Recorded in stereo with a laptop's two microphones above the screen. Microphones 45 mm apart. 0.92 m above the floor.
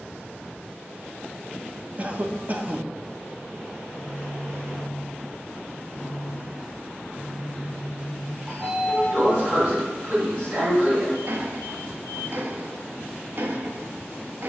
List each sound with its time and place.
2.0 s a cough: 30° right (ahead or behind), 0.7 m
4.0 s a phone buzzing: 20° left (ahead or behind), 0.7 m
8.5 s a sliding door: 35° right (ahead or behind), 2.5 m
11.3 s ticking: 45° right (ahead or behind), 0.6 m